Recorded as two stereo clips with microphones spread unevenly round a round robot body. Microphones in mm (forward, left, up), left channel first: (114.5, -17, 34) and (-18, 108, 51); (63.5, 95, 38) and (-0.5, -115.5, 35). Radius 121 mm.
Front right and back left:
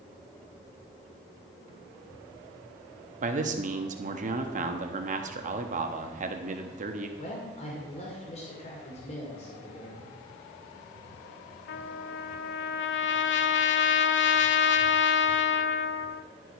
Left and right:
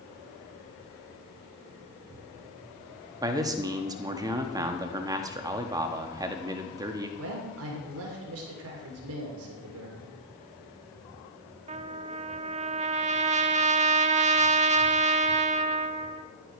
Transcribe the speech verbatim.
By this means, Morgiana found that her master Ali Baba had admitted thirty. Well, I have left Mister Trafford's mail, said the girl.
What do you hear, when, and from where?
3.2 s a man speaking: straight behind, 1.0 m
7.2 s a man speaking: 100° right, 2.5 m
11.7 s a trumpet: 50° right, 0.7 m